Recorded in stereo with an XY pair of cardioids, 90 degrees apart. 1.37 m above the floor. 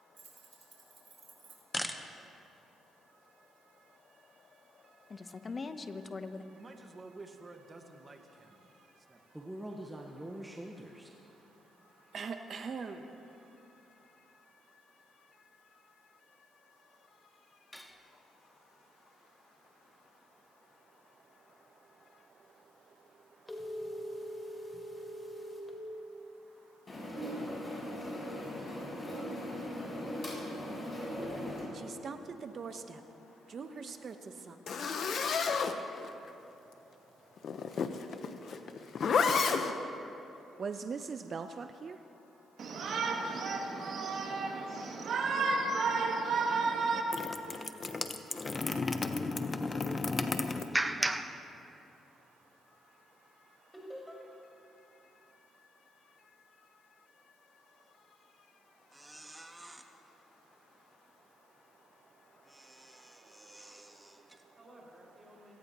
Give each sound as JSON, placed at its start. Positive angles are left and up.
{"t": 0.2, "sound": "keys jangling", "azimuth_deg": -50, "distance_m": 4.5}
{"t": 1.7, "sound": "a camera shutter", "azimuth_deg": 10, "distance_m": 1.1}
{"t": 5.1, "sound": "a woman speaking", "azimuth_deg": 35, "distance_m": 1.0}
{"t": 6.5, "sound": "a man speaking", "azimuth_deg": -35, "distance_m": 1.7}
{"t": 9.3, "sound": "a man speaking", "azimuth_deg": -15, "distance_m": 1.4}
{"t": 12.1, "sound": "throat clearing", "azimuth_deg": -55, "distance_m": 1.0}
{"t": 17.7, "sound": "cutlery clinking", "azimuth_deg": 10, "distance_m": 1.6}
{"t": 23.5, "sound": "a phone ringing", "azimuth_deg": 15, "distance_m": 3.0}
{"t": 26.9, "sound": "dishes clattering", "azimuth_deg": 30, "distance_m": 7.5}
{"t": 31.7, "sound": "a woman speaking", "azimuth_deg": -50, "distance_m": 1.1}
{"t": 34.7, "sound": "a zipper", "azimuth_deg": 55, "distance_m": 1.0}
{"t": 40.6, "sound": "a woman speaking", "azimuth_deg": -50, "distance_m": 0.6}
{"t": 42.6, "sound": "a shout", "azimuth_deg": -65, "distance_m": 2.5}
{"t": 47.1, "sound": "dripping", "azimuth_deg": 30, "distance_m": 0.9}
{"t": 50.8, "sound": "a clap", "azimuth_deg": -15, "distance_m": 0.8}
{"t": 53.7, "sound": "laughter", "azimuth_deg": -5, "distance_m": 5.5}
{"t": 58.9, "sound": "a squeak", "azimuth_deg": -15, "distance_m": 1.3}
{"t": 64.6, "sound": "a woman speaking", "azimuth_deg": -30, "distance_m": 6.0}